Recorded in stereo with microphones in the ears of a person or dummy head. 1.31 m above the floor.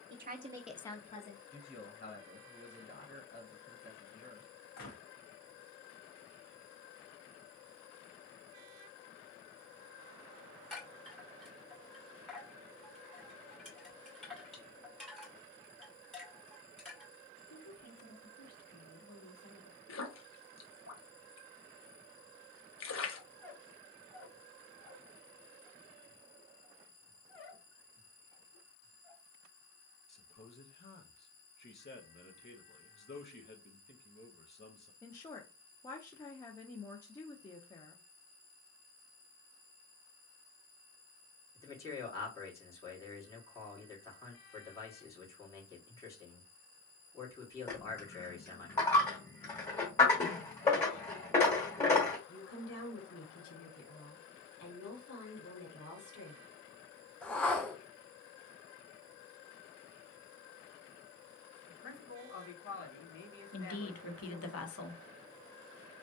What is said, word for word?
He tried to make it sound pleasant. Jujio, however, who was a daughter of the Princess of the Earth. Suppose it has, she said meditatively, as though she had been thinking over some... In short, why should I have any more to do with the affair? If the material operates in this way, there is no call either to hunt for devices which will make it interesting, or to appeal to arbitrary semi. You come down with me, continued the Earl, and you'll find we'll make it all straight. Of equality may be Indeed, repeated the vassal.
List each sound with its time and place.
0.1 s a woman speaking: 50° right (ahead or behind), 0.6 m; by 1.4 s 40° left (ahead or behind), 0.9 m
1.5 s a man speaking: 55° left (ahead or behind), 1.3 m
4.8 s a gunshot: 60° left (ahead or behind), 0.7 m
10.7 s a chime: 5° left (ahead or behind), 1.9 m
17.5 s a woman speaking: 70° left (ahead or behind), 0.9 m
19.9 s a splash: 75° left (ahead or behind), 0.8 m
23.3 s a squeak: 15° left (ahead or behind), 1.7 m
30.1 s a man speaking: 45° left (ahead or behind), 0.8 m
35.0 s a woman speaking: 20° left (ahead or behind), 0.5 m
41.5 s a man speaking: 15° left (ahead or behind), 1.8 m
47.7 s a dropped coin: 15° left (ahead or behind), 1.0 m
52.3 s a woman speaking: 60° left (ahead or behind), 1.2 m
57.2 s a whoosh: 5° left (ahead or behind), 0.6 m
61.7 s a man speaking: 60° left (ahead or behind), 1.0 m
63.5 s a woman speaking: 75° left (ahead or behind), 0.6 m